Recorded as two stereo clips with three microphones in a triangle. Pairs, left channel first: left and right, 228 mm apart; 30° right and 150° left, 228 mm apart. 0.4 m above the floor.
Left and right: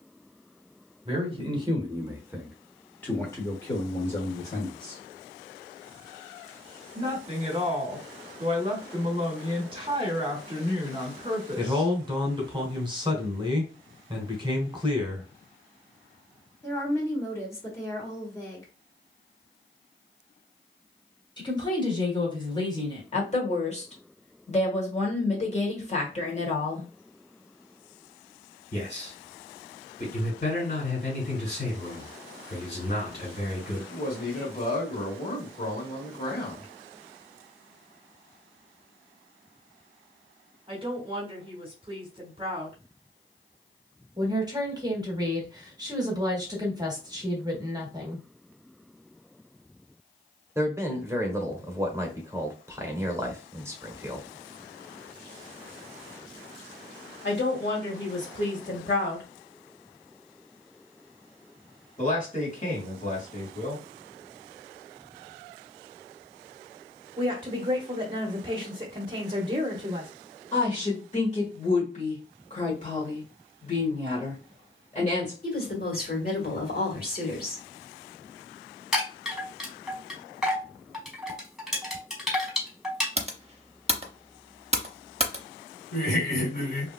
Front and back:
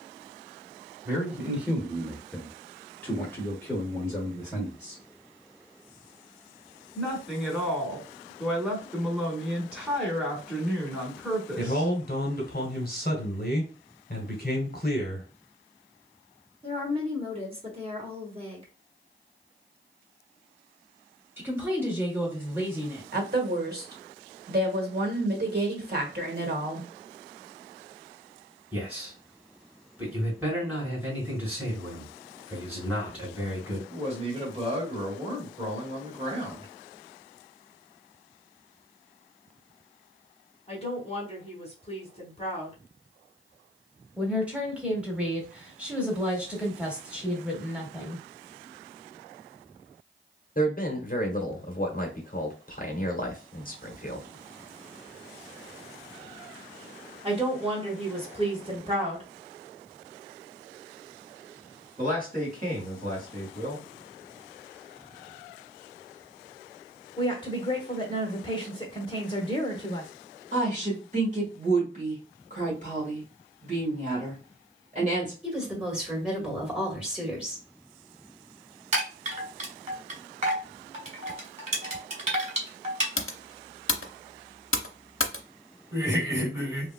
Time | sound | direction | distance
1.1 | a man speaking | 135° right | 1.2 m
7.0 | a woman speaking | 130° right | 1.4 m
11.6 | a man speaking | 30° right | 1.4 m
16.6 | a woman speaking | 150° left | 1.4 m
21.4 | a woman speaking | 90° left | 1.4 m
23.1 | a woman speaking | 135° left | 1.3 m
28.7 | a man speaking | 65° left | 2 m
33.9 | a man speaking | 100° left | 1.6 m
40.7 | a woman speaking | 55° right | 1.5 m
44.2 | a woman speaking | 130° right | 1.3 m
50.5 | a man speaking | 20° right | 1.1 m
57.2 | a woman speaking | 95° left | 1.6 m
62.0 | a man speaking | 125° left | 1.9 m
67.2 | a woman speaking | 65° right | 0.9 m
70.5 | a woman speaking | 125° left | 1.7 m
75.4 | a woman speaking | 65° left | 1.8 m
78.9 | a chime | 175° right | 1.6 m
83.2 | typing on a keyboard | 25° right | 0.6 m
85.9 | laughter | 80° left | 2 m